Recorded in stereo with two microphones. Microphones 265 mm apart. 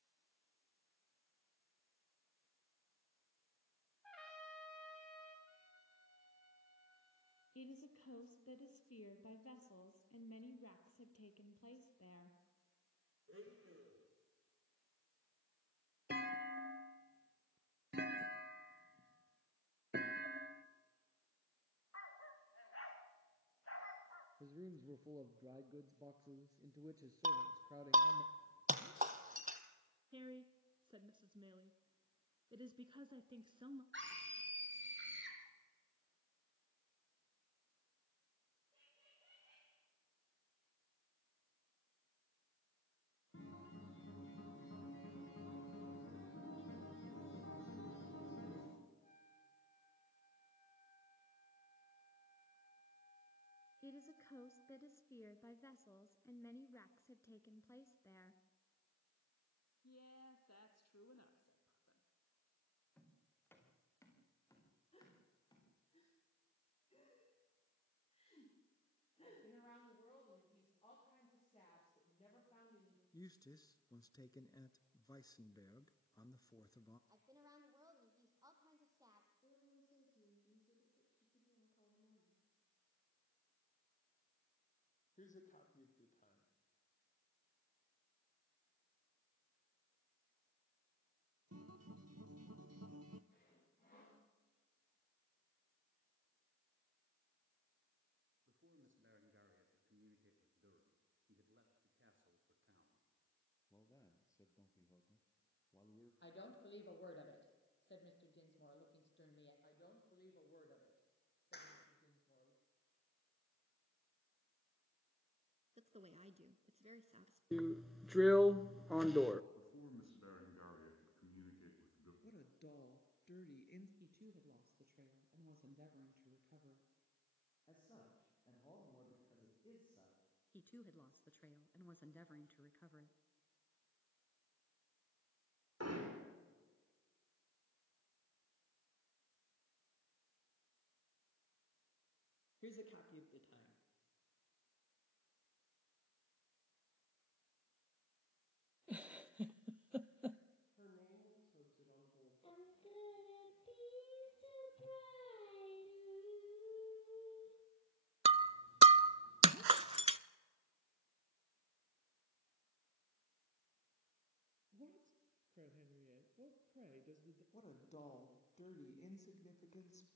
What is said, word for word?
It is a coast that is feared by vessels, and many wrecks have taken place there. His rooms were full of dry goods boxes, into which his servants crowding on the... Harry, said Missus Maylie, it is because I think so much... It is a coast that is feared by vessels, and many wrecks have taken place there. Yes, that's true enough, said Puffin. I've been around the world and have used all kinds of salves, but never found any. Eustace was taken at Weissenberg on the fourth of August. I've been around the world and have used all kinds of salves. Here's a copy of the time. Before Miss Berengaria could communicate with Durham, she had left the castle for town. Well then, said Don Quixote, while we're... I don't believe a word of it, said Mister Dinsmore, looking sternly at... I don't believe a word of it, said Mister Dinsmore. That's the way I do. It's very satisfying. To drill on door. Before Miss Berengaria could communicate with Durham. What a dull, dirty instant. He too had lost the trail and was endeavoring to recover. As such, and all more because it is such. He too had lost the trail and was endeavoring to recover. Here's a copy of the time. Her name was posted on hold. I'm gonna be surprised. What? cried Henriette. What, pray, does the... What a dull, dirty, insignificant...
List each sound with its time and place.
4.0 s a trumpet: centre (ahead or behind), 7 m
5.5 s a trumpet: 60° right (ahead or behind), 5.5 m
7.5 s a woman speaking: 65° left (ahead or behind), 3 m
13.3 s a blender: 55° right (ahead or behind), 5 m
16.1 s a clunk: 40° right (ahead or behind), 1.4 m
21.9 s a dog barking: 55° left (ahead or behind), 4.5 m
24.4 s a man speaking: 15° right (ahead or behind), 1.5 m
27.2 s breaking glass: 30° right (ahead or behind), 1.6 m
30.1 s a woman speaking: 20° right (ahead or behind), 1.3 m
33.9 s a scream: 45° right (ahead or behind), 6 m
38.7 s laughter: 20° right (ahead or behind), 9.5 m
43.3 s a guitar: 50° left (ahead or behind), 9 m
49.0 s a trumpet: 30° left (ahead or behind), 2 m
53.8 s a woman speaking: 10° left (ahead or behind), 1.3 m
59.8 s a woman speaking: 70° left (ahead or behind), 3.5 m
63.0 s footsteps: 5° left (ahead or behind), 6 m; by 65.7 s 15° left (ahead or behind), 9.5 m
64.9 s a gasp: 20° left (ahead or behind), 7 m
69.2 s a woman speaking: 20° left (ahead or behind), 8.5 m
73.1 s a man speaking: 15° left (ahead or behind), 1.1 m
77.1 s a woman speaking: 15° right (ahead or behind), 5 m
79.4 s a woman speaking: 30° left (ahead or behind), 8 m
85.2 s a man speaking: 30° left (ahead or behind), 4 m
91.5 s a guitar: 65° right (ahead or behind), 1.1 m
93.3 s sawing: 35° left (ahead or behind), 9.5 m
98.5 s a man speaking: 45° right (ahead or behind), 5.5 m
103.7 s a man speaking: 10° left (ahead or behind), 2.5 m
106.2 s a woman speaking: 45° left (ahead or behind), 5 m
109.6 s a woman speaking: 35° left (ahead or behind), 6 m
111.5 s a clap: 40° left (ahead or behind), 3 m
115.8 s a woman speaking: 25° right (ahead or behind), 1.4 m
117.5 s a drill: centre (ahead or behind), 0.7 m
119.5 s a man speaking: 80° left, 5 m
122.2 s a woman speaking: 40° left (ahead or behind), 2 m
124.0 s a woman speaking: 35° right (ahead or behind), 3 m
127.7 s a man speaking: 20° left (ahead or behind), 8 m
130.5 s a woman speaking: 5° left (ahead or behind), 1.6 m
135.8 s hammering: 70° right (ahead or behind), 8 m
142.6 s a man speaking: 55° left (ahead or behind), 3.5 m
148.9 s a giggle: 5° right (ahead or behind), 0.9 m
150.8 s a woman speaking: 35° left (ahead or behind), 7 m
152.4 s singing: 20° left (ahead or behind), 2.5 m
158.2 s breaking glass: 25° right (ahead or behind), 0.5 m
164.7 s a woman speaking: 30° right (ahead or behind), 2.5 m
167.5 s a woman speaking: 25° left (ahead or behind), 5 m